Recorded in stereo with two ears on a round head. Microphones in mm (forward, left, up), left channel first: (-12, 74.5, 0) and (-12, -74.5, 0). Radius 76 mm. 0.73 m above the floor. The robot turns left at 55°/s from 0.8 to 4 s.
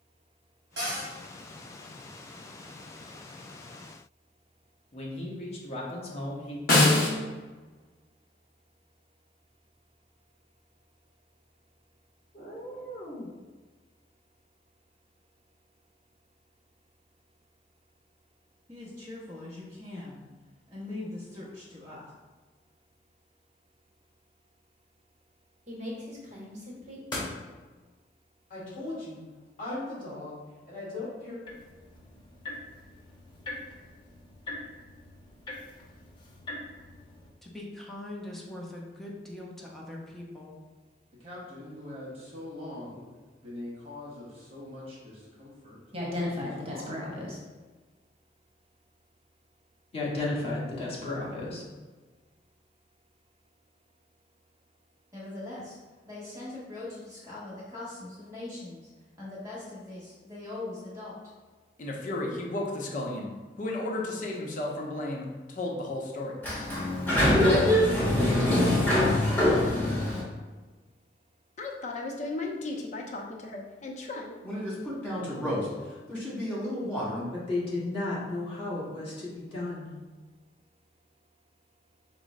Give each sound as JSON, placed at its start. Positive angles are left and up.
{"t": 0.8, "sound": "a cupboard door", "side_deg": -60, "distance_m": 2.0}
{"t": 4.9, "sound": "a man speaking", "side_deg": 35, "distance_m": 0.9}
{"t": 6.7, "sound": "a snare drum", "side_deg": 55, "distance_m": 1.2}
{"t": 12.3, "sound": "a cat meowing", "side_deg": 45, "distance_m": 1.9}
{"t": 18.7, "sound": "a woman speaking", "side_deg": -15, "distance_m": 0.7}
{"t": 25.7, "sound": "a woman speaking", "side_deg": -45, "distance_m": 1.1}
{"t": 27.1, "sound": "a door slam", "side_deg": 25, "distance_m": 1.5}
{"t": 28.5, "sound": "a woman speaking", "side_deg": 55, "distance_m": 1.9}
{"t": 31.5, "sound": "ticking", "side_deg": 25, "distance_m": 0.6}
{"t": 37.4, "sound": "a woman speaking", "side_deg": 0, "distance_m": 0.6}
{"t": 41.1, "sound": "a man speaking", "side_deg": -35, "distance_m": 1.1}
{"t": 45.9, "sound": "a woman speaking", "side_deg": -35, "distance_m": 0.9}
{"t": 49.9, "sound": "a woman speaking", "side_deg": 35, "distance_m": 1.3}
{"t": 55.1, "sound": "a woman speaking", "side_deg": -20, "distance_m": 1.2}
{"t": 61.8, "sound": "a man speaking", "side_deg": 50, "distance_m": 0.7}
{"t": 66.4, "sound": "a sliding door", "side_deg": 10, "distance_m": 1.3}
{"t": 71.6, "sound": "a woman speaking", "side_deg": 40, "distance_m": 0.6}
{"t": 74.4, "sound": "a man speaking", "side_deg": 10, "distance_m": 1.8}
{"t": 77.3, "sound": "a woman speaking", "side_deg": 35, "distance_m": 1.6}